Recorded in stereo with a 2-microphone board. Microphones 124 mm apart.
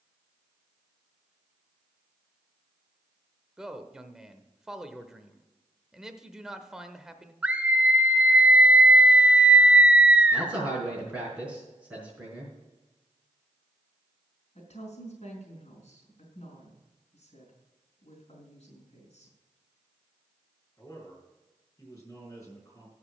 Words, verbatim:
Go, young man, follow your dream. And if you do not find the happiness. That's a hard way to practice, said Springer. At Tellson's banking house at Narn, he said, with amusing face. However, he was known as an accomplished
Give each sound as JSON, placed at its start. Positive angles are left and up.
{"t": 3.6, "sound": "a man speaking", "side_deg": -5, "distance_m": 1.0}
{"t": 7.4, "sound": "a scream", "side_deg": -10, "distance_m": 1.0}
{"t": 10.3, "sound": "a man speaking", "side_deg": -10, "distance_m": 5.0}
{"t": 14.6, "sound": "a woman speaking", "side_deg": 55, "distance_m": 3.5}
{"t": 20.8, "sound": "a man speaking", "side_deg": 30, "distance_m": 6.0}